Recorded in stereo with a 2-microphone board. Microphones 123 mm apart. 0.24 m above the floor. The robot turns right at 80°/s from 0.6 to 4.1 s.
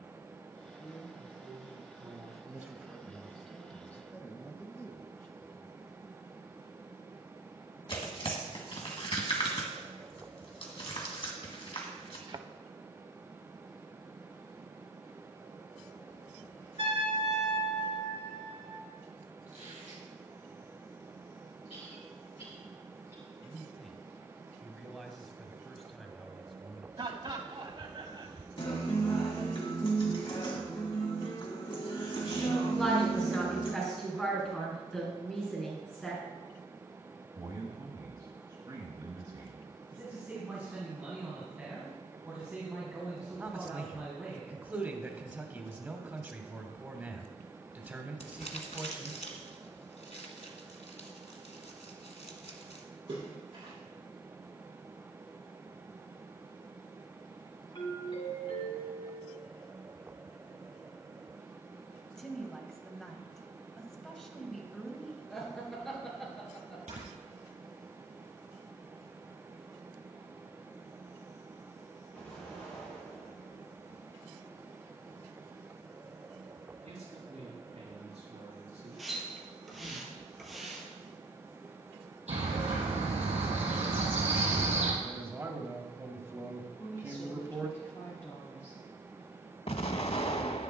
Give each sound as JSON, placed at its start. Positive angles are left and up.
{"t": 0.8, "sound": "a drawer", "azimuth_deg": 120, "distance_m": 3.0}
{"t": 2.4, "sound": "a man speaking", "side_deg": -15, "distance_m": 0.9}
{"t": 7.9, "sound": "tearing paper", "side_deg": 45, "distance_m": 1.9}
{"t": 12.3, "sound": "a thud", "side_deg": -40, "distance_m": 0.6}
{"t": 16.8, "sound": "a trumpet", "side_deg": 70, "distance_m": 2.0}
{"t": 19.5, "sound": "a squeak", "side_deg": -80, "distance_m": 5.5}
{"t": 21.7, "sound": "a cough", "side_deg": 55, "distance_m": 4.5}
{"t": 23.4, "sound": "a man speaking", "side_deg": 0, "distance_m": 1.2}
{"t": 27.0, "sound": "laughter", "side_deg": -40, "distance_m": 1.4}
{"t": 28.6, "sound": "a guitar", "side_deg": 45, "distance_m": 2.5}
{"t": 32.8, "sound": "a woman speaking", "side_deg": 5, "distance_m": 3.5}
{"t": 37.4, "sound": "a man speaking", "side_deg": -35, "distance_m": 1.3}
{"t": 39.9, "sound": "a man speaking", "side_deg": -15, "distance_m": 2.0}
{"t": 43.4, "sound": "a man speaking", "side_deg": -15, "distance_m": 1.1}
{"t": 48.2, "sound": "crumpling", "side_deg": 60, "distance_m": 1.3}
{"t": 53.1, "sound": "a splash", "side_deg": -45, "distance_m": 5.0}
{"t": 57.8, "sound": "a doorbell", "side_deg": 40, "distance_m": 2.5}
{"t": 62.2, "sound": "a woman speaking", "side_deg": 5, "distance_m": 1.5}
{"t": 65.3, "sound": "laughter", "side_deg": 5, "distance_m": 3.0}
{"t": 66.9, "sound": "snoring", "side_deg": -80, "distance_m": 4.0}
{"t": 72.1, "sound": "an explosion", "side_deg": 10, "distance_m": 5.0}
{"t": 76.8, "sound": "a man speaking", "side_deg": -60, "distance_m": 4.0}
{"t": 79.0, "sound": "a splash", "side_deg": 0, "distance_m": 2.5}
{"t": 82.3, "sound": "a bird", "side_deg": -65, "distance_m": 3.0}
{"t": 85.0, "sound": "a man speaking", "side_deg": -20, "distance_m": 1.3}
{"t": 86.8, "sound": "a woman speaking", "side_deg": 20, "distance_m": 4.0}
{"t": 89.7, "sound": "an explosion", "side_deg": 55, "distance_m": 0.6}